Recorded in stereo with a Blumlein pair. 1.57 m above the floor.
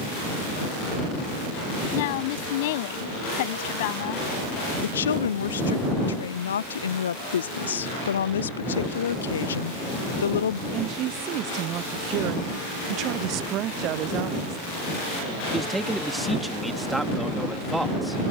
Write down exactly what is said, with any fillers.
Now, Miss Nayland, said Mister Brownlow. The children were strictly trained not to interrupt business, but on this particular occasion, the little Benji seized him like a fury and tried to scratch out his eyes. He was taken to beseeching me to stop going over the falls.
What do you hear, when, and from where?
1.9 s a woman speaking: 50° left
4.8 s a woman speaking: 65° left
10.7 s a woman speaking: 35° right
15.5 s a man speaking: 5° right